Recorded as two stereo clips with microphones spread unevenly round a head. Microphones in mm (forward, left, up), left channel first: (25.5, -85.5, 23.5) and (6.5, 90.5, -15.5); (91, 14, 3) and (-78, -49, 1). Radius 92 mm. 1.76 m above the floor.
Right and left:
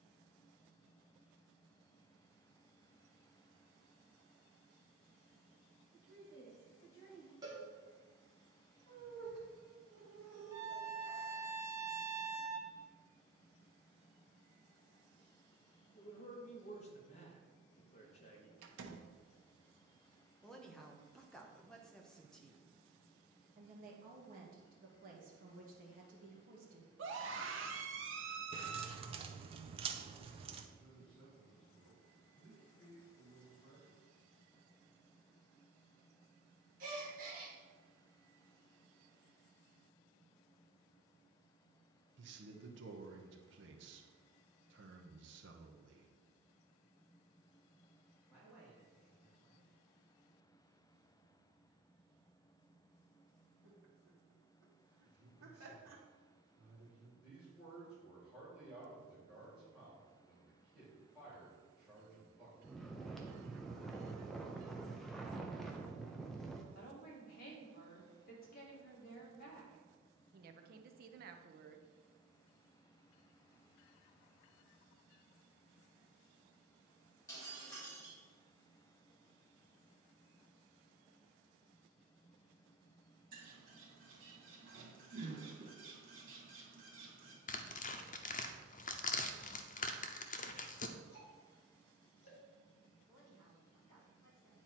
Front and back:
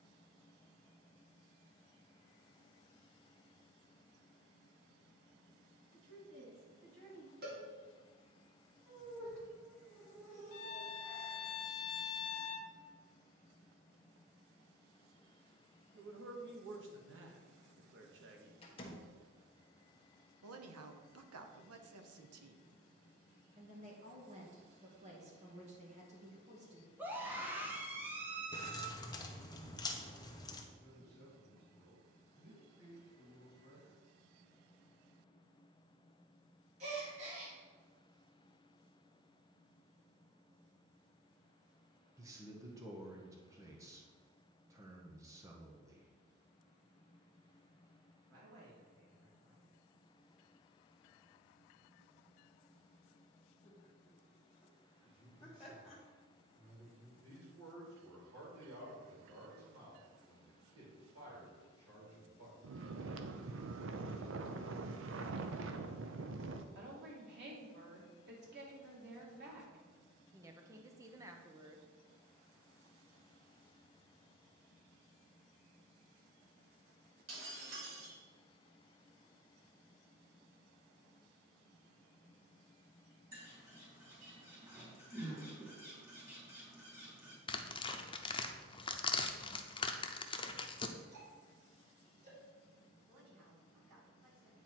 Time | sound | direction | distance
5.9 | a woman speaking | 160° right | 3.5 m
7.4 | a cowbell | 170° left | 1.9 m
8.9 | laughter | 110° left | 2.5 m
10.5 | a violin | 20° left | 0.8 m
15.9 | a man speaking | 140° right | 1.4 m
18.6 | a door slam | 80° left | 1.1 m
20.4 | a woman speaking | 170° right | 1.0 m
23.6 | a woman speaking | 145° left | 2 m
27.0 | a scream | 120° left | 1.1 m
28.5 | keys jangling | 50° left | 0.7 m
30.7 | a man speaking | 155° left | 3 m
36.8 | a gasp | 145° left | 1.9 m
42.2 | a man speaking | 125° left | 1.2 m
48.3 | a man speaking | 165° right | 3.5 m
53.6 | laughter | 110° left | 1.6 m
55.0 | a man speaking | 135° left | 3 m
57.2 | a man speaking | 175° right | 3.5 m
62.6 | snoring | 165° right | 0.6 m
66.8 | a woman speaking | 125° right | 2.5 m
70.3 | a woman speaking | 130° left | 0.7 m
77.3 | breaking glass | 155° right | 3.5 m
83.3 | a bird | 125° left | 3.5 m
87.5 | tearing paper | 45° right | 0.6 m
91.1 | ticking | 125° right | 3.5 m
93.1 | a woman speaking | 155° right | 3.5 m